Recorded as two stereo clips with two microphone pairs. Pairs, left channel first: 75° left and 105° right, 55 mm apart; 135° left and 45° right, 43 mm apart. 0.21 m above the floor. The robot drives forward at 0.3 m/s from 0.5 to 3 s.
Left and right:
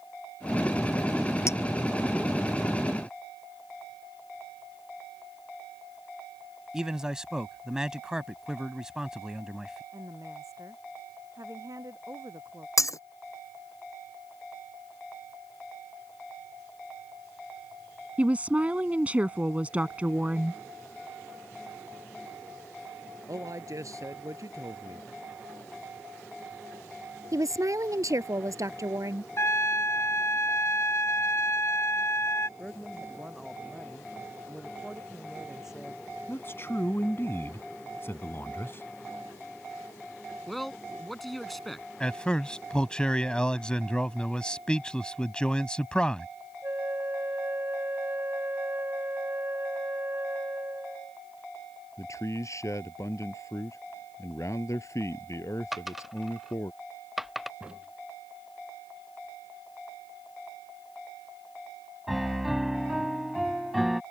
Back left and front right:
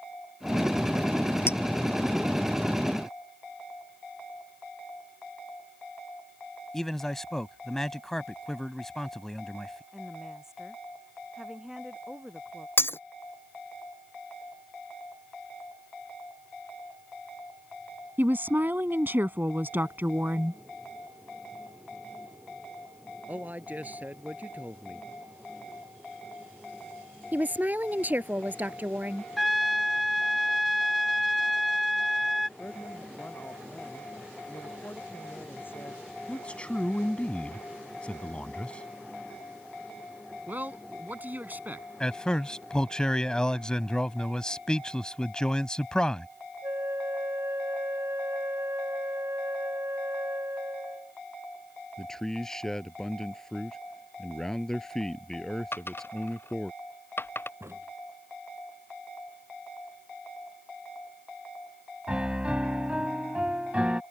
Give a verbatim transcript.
Even as I spoke, the magic carpet quivered responsively under my feet. And the master, having handed over the cloak... He was smiling and cheerful, was Doctor Warren. Oh, I just said what you told me. He was smiling and cheerful, was Doctor Warren. Birdman had run all the money, and the reporter came in and said... That's true indeed, said the laundress. Well, what do you expect? At first, Pulcheria Alexandrovna was speechless with joy and surprise. The trees shed abundant fruit, and round their feet the earth of its own accord.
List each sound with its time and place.
1.5 s a clink: 115° left
6.7 s a man speaking: 155° right
9.9 s a woman speaking: 120° right
12.8 s breaking glass: 105° left
18.2 s a woman speaking: 45° right
23.3 s a man speaking: 90° right
27.3 s a woman speaking: 90° right
29.4 s a trumpet: 45° left
32.6 s a woman speaking: 175° left
36.3 s a man speaking: 90° left
40.5 s a man speaking: 10° right
42.0 s a man speaking: 120° left
46.6 s a flute: 50° right
52.0 s a man speaking: 60° left
55.7 s a dropped coin: 170° left
57.6 s a crack: 30° right
62.1 s a piano: 20° right